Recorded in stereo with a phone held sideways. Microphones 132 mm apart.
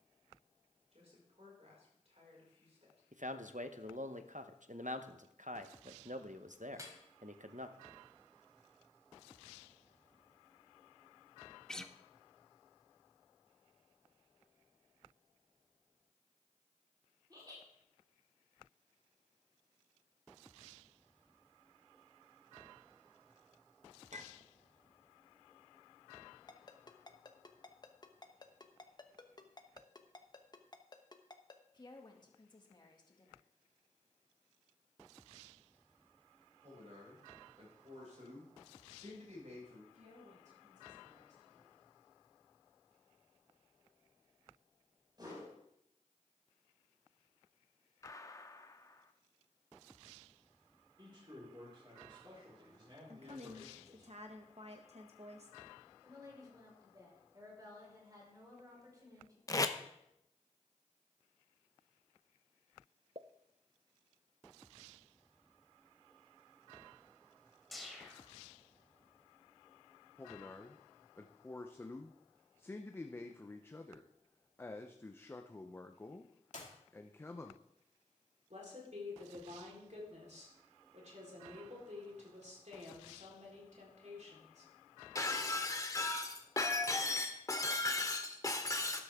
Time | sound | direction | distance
0.9 | a woman speaking | 55° right (ahead or behind) | 5.5 m
3.1 | a man speaking | 75° right (ahead or behind) | 0.9 m
6.7 | dripping | 25° right (ahead or behind) | 1.9 m
11.7 | a guitar | 5° left (ahead or behind) | 0.6 m
17.3 | laughter | 30° right (ahead or behind) | 4 m
24.1 | a clink | 60° right (ahead or behind) | 0.9 m
26.5 | a ringtone | 30° left (ahead or behind) | 0.9 m
31.7 | a woman speaking | 35° left (ahead or behind) | 2 m
36.6 | a man speaking | 65° right (ahead or behind) | 6.5 m
39.9 | a woman speaking | 65° right (ahead or behind) | 6 m
45.2 | a whoosh | 35° right (ahead or behind) | 6 m
48.0 | a gunshot | 25° left (ahead or behind) | 0.8 m
51.0 | a man speaking | 35° right (ahead or behind) | 4.5 m
53.1 | a woman speaking | 55° right (ahead or behind) | 1.0 m
56.0 | a woman speaking | 30° right (ahead or behind) | 4.5 m
59.5 | tape being pulled | 25° left (ahead or behind) | 0.7 m
63.1 | a pop | 55° right (ahead or behind) | 0.5 m
67.7 | a whoosh | centre (ahead or behind) | 2.5 m
70.2 | a man speaking | 20° left (ahead or behind) | 0.7 m
76.5 | a clap | 65° left (ahead or behind) | 2.5 m
78.5 | a woman speaking | 65° right (ahead or behind) | 4 m
85.2 | breaking glass | 25° left (ahead or behind) | 1.1 m